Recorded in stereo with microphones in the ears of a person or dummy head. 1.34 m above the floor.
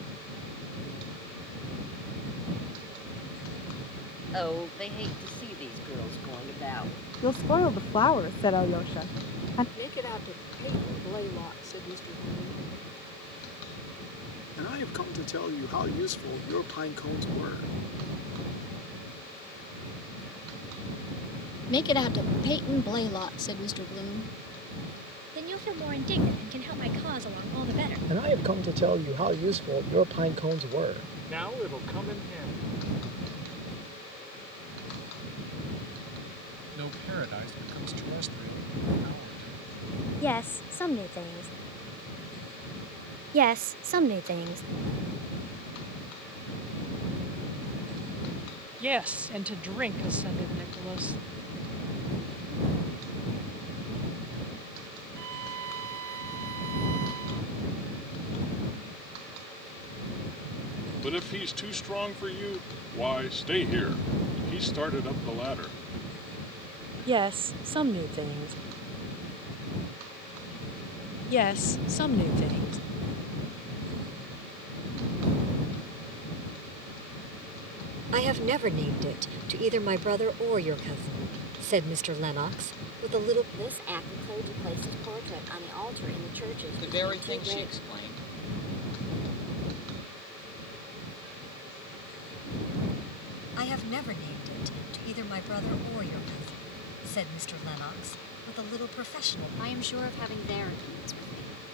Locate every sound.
4.3 s a woman speaking: 5° left (ahead or behind); by 7.1 s 15° left (ahead or behind)
7.2 s a woman speaking: 30° left (ahead or behind)
9.8 s a woman speaking: 20° left (ahead or behind)
14.6 s a man speaking: 70° left (ahead or behind)
21.7 s a woman speaking: 25° left (ahead or behind)
25.4 s a woman speaking: 45° right (ahead or behind)
28.1 s a man speaking: 35° right (ahead or behind)
31.3 s a man speaking: 5° right (ahead or behind)
36.8 s a man speaking: 70° right (ahead or behind)
40.2 s a woman speaking: 15° left (ahead or behind)
43.3 s a woman speaking: 45° right (ahead or behind)
48.8 s a woman speaking: 10° right (ahead or behind)
55.1 s a violin: 70° right (ahead or behind)
61.0 s a man speaking: centre (ahead or behind)
67.1 s a woman speaking: 20° right (ahead or behind)
71.3 s a woman speaking: 45° left (ahead or behind)
78.1 s a woman speaking: 45° right (ahead or behind)
83.5 s a woman speaking: 10° right (ahead or behind)
86.8 s a woman speaking: 25° left (ahead or behind)
93.6 s a woman speaking: 75° left (ahead or behind)
99.6 s a woman speaking: 85° left